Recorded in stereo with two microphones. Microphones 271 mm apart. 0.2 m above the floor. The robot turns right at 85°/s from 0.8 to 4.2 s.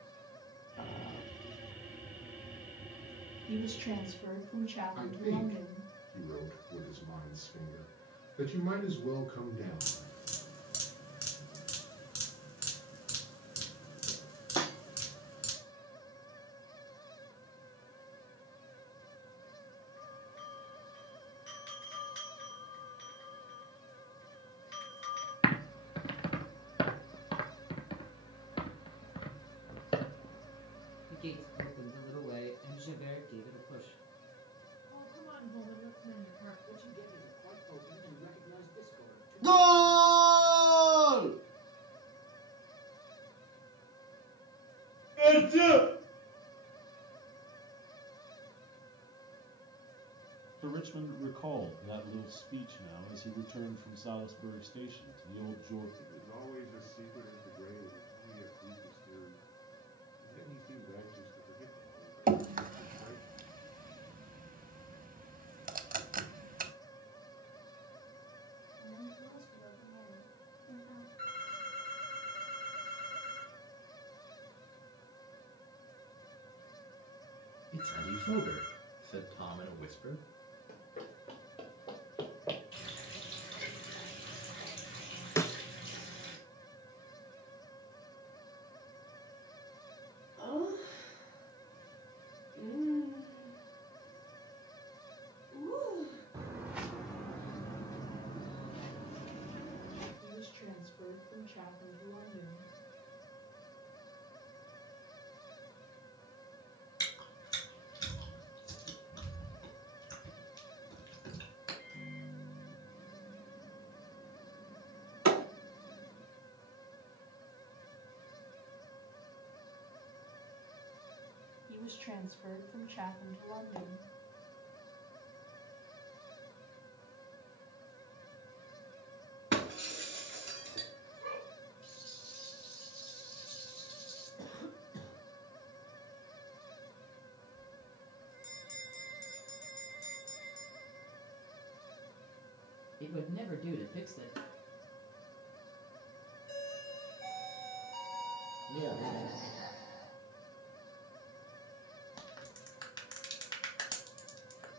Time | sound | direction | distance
0.8 | boiling | 95° left | 0.7 m
3.5 | a woman speaking | 35° right | 2.5 m
5.0 | a man speaking | 45° left (ahead or behind) | 3 m
9.8 | dripping | 55° left (ahead or behind) | 2.5 m
14.6 | breaking glass | 15° left (ahead or behind) | 2.5 m
20.0 | a doorbell | 45° left (ahead or behind) | 3 m
25.4 | typing on a keyboard | 20° left (ahead or behind) | 0.8 m
31.1 | a man speaking | 20° left (ahead or behind) | 1.2 m
34.9 | a woman speaking | 30° left (ahead or behind) | 1.9 m
36.7 | a man speaking | 25° left (ahead or behind) | 3 m
39.4 | a shout | 15° right (ahead or behind) | 1.1 m
45.2 | a scream | 45° left (ahead or behind) | 3.5 m
50.6 | a man speaking | 15° right (ahead or behind) | 1.0 m
56.0 | a man speaking | centre (ahead or behind) | 1.9 m
62.3 | dripping | 30° right (ahead or behind) | 0.5 m
68.8 | a woman speaking | 50° left (ahead or behind) | 3.5 m
71.2 | a phone ringing | 45° left (ahead or behind) | 3.5 m
77.7 | a man speaking | 50° left (ahead or behind) | 1.9 m
80.7 | running footsteps | 30° left (ahead or behind) | 2 m
82.7 | a running tap | 50° left (ahead or behind) | 3.5 m
85.4 | a snare drum | 10° left (ahead or behind) | 0.5 m
90.4 | laughter | 15° left (ahead or behind) | 2.5 m
96.3 | footsteps | 15° right (ahead or behind) | 1.4 m
100.2 | a woman speaking | 20° left (ahead or behind) | 3.5 m
107.0 | chewing | 15° left (ahead or behind) | 3.5 m
111.8 | a microwave | 40° left (ahead or behind) | 2.5 m
115.2 | a thud | 75° right (ahead or behind) | 0.7 m
121.7 | a woman speaking | 5° right (ahead or behind) | 1.2 m
123.8 | a splash | 15° left (ahead or behind) | 0.7 m
129.5 | breaking glass | 45° right (ahead or behind) | 1.0 m
131.8 | a rattle | 20° left (ahead or behind) | 3 m
134.4 | a cough | 15° left (ahead or behind) | 1.0 m
137.6 | a bell | 85° left | 1.7 m
143.0 | a man speaking | 15° left (ahead or behind) | 1.6 m
144.4 | a snare drum | 55° right (ahead or behind) | 0.7 m
146.5 | a doorbell | 35° left (ahead or behind) | 2.0 m
152.2 | a crack | 15° left (ahead or behind) | 1.5 m